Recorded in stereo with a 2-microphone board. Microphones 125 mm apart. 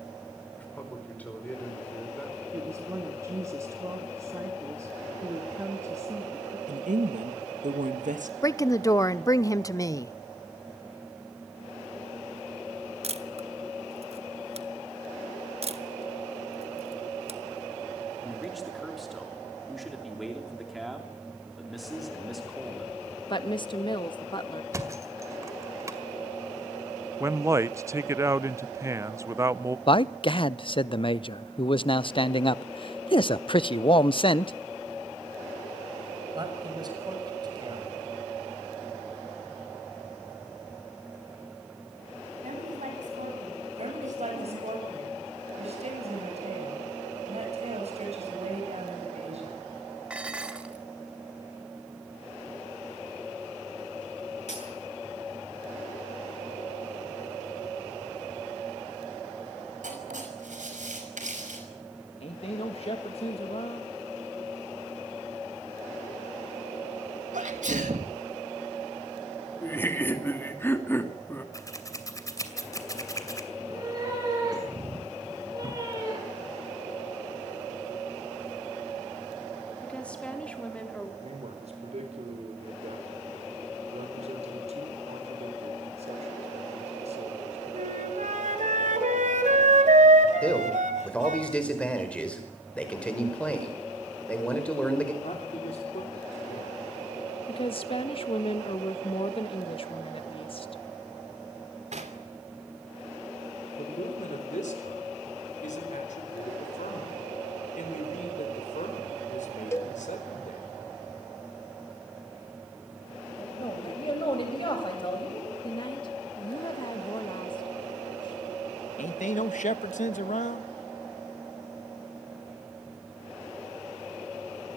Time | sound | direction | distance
0.6 | a man speaking | 10° left (ahead or behind) | 4.5 m
2.5 | a woman speaking | 25° right (ahead or behind) | 2.0 m
6.7 | a woman speaking | 85° right | 1.6 m
8.4 | a woman speaking | 25° left (ahead or behind) | 0.7 m
13.0 | a camera shutter | 55° right (ahead or behind) | 1.2 m
18.2 | a man speaking | centre (ahead or behind) | 3.5 m
23.3 | a woman speaking | 40° left (ahead or behind) | 1.3 m
24.7 | a thud | 25° right (ahead or behind) | 2 m
27.2 | a man speaking | 25° right (ahead or behind) | 0.6 m
29.9 | a man speaking | 45° left (ahead or behind) | 0.6 m
36.4 | a man speaking | 35° right (ahead or behind) | 6 m
42.4 | a woman speaking | 75° right (ahead or behind) | 10 m
43.8 | a woman speaking | 55° right (ahead or behind) | 9 m
50.1 | dishes clattering | 10° right (ahead or behind) | 1.7 m
54.5 | a dropped coin | 60° left (ahead or behind) | 8.5 m
59.8 | writing | 80° right | 6 m
62.2 | a man speaking | 50° left (ahead or behind) | 1.9 m
67.3 | a sneeze | 80° right | 2.5 m
69.6 | laughter | 15° left (ahead or behind) | 3 m
71.5 | scissors | 30° left (ahead or behind) | 2.5 m
73.5 | a cat meowing | 30° right (ahead or behind) | 8 m
79.8 | a woman speaking | 10° left (ahead or behind) | 4 m
81.2 | a man speaking | 60° right (ahead or behind) | 4 m
87.7 | a flute | 75° right (ahead or behind) | 3.5 m
90.4 | a man speaking | 10° left (ahead or behind) | 5 m
95.2 | a man speaking | 55° left (ahead or behind) | 3.5 m
97.5 | a woman speaking | 45° left (ahead or behind) | 1.7 m
101.9 | knocking | 65° right (ahead or behind) | 3 m
103.8 | a man speaking | 80° left | 4 m
109.7 | a cowbell | 20° left (ahead or behind) | 0.7 m
113.4 | a woman speaking | 40° left (ahead or behind) | 8 m
115.6 | a woman speaking | 40° left (ahead or behind) | 2 m
119.0 | a man speaking | 80° left | 1.1 m